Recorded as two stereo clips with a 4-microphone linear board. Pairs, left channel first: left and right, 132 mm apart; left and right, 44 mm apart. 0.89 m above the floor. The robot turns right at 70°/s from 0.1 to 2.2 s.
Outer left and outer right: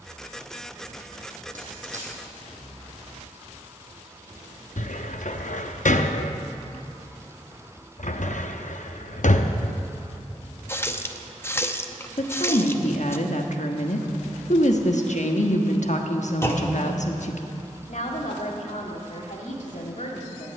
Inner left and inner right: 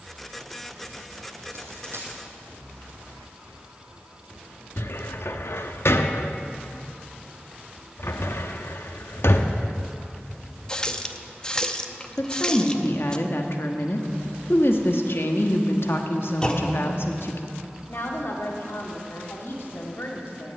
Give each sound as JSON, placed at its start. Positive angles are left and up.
{"t": 1.6, "sound": "a dropped coin", "side_deg": -75, "distance_m": 3.0}
{"t": 4.8, "sound": "a cupboard door", "side_deg": 70, "distance_m": 0.6}
{"t": 10.7, "sound": "a running tap", "side_deg": 20, "distance_m": 0.6}
{"t": 12.2, "sound": "a woman speaking", "side_deg": 65, "distance_m": 1.2}
{"t": 16.4, "sound": "a clunk", "side_deg": 20, "distance_m": 1.2}
{"t": 17.9, "sound": "a woman speaking", "side_deg": 60, "distance_m": 2.0}